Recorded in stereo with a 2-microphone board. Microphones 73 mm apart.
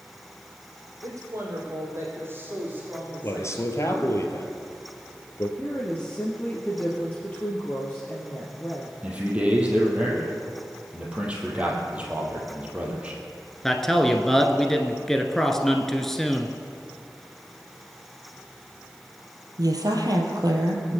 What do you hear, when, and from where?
1.0 s a woman speaking: 50° right (ahead or behind), 4 m; by 4.1 s 15° right (ahead or behind), 7 m
3.2 s a man speaking: 40° left (ahead or behind), 2 m
5.6 s a woman speaking: 20° left (ahead or behind), 2.5 m
9.0 s a man speaking: 15° right (ahead or behind), 4 m
13.6 s a man speaking: 5° left (ahead or behind), 1.3 m
19.6 s a woman speaking: 60° right (ahead or behind), 3 m